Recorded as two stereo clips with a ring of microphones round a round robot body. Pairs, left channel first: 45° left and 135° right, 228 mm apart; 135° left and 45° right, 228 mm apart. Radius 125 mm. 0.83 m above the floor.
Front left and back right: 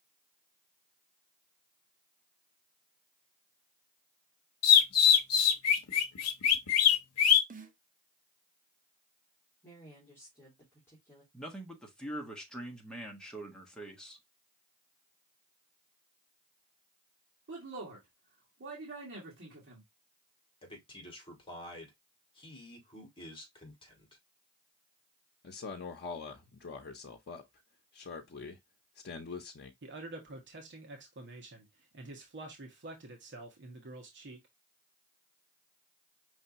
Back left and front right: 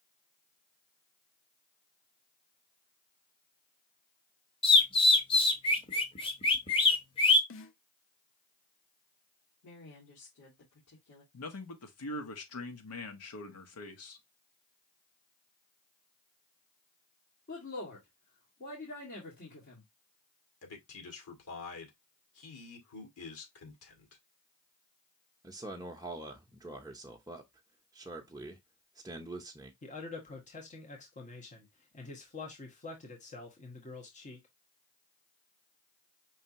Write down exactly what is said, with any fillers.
Mary understood the particular. Nothing but the fear of a strange man showed in her face. Good Lord, why did I never think of him? Epictetus replied, "He who is content." I saw Norhala draw herself up, sharply, stand listening. He uttered a protesting exclamation, and his flush reflected itself in the girl's cheek.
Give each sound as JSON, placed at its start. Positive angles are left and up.
{"t": 4.6, "sound": "a bird", "azimuth_deg": 65, "distance_m": 0.9}
{"t": 7.5, "sound": "a snare drum", "azimuth_deg": 170, "distance_m": 0.8}
{"t": 9.6, "sound": "a woman speaking", "azimuth_deg": 125, "distance_m": 2.5}
{"t": 11.3, "sound": "a man speaking", "azimuth_deg": 130, "distance_m": 1.4}
{"t": 17.5, "sound": "a man speaking", "azimuth_deg": 180, "distance_m": 2.0}
{"t": 20.6, "sound": "a man speaking", "azimuth_deg": 115, "distance_m": 2.0}
{"t": 25.4, "sound": "a man speaking", "azimuth_deg": 25, "distance_m": 0.8}
{"t": 29.8, "sound": "a man speaking", "azimuth_deg": -170, "distance_m": 1.4}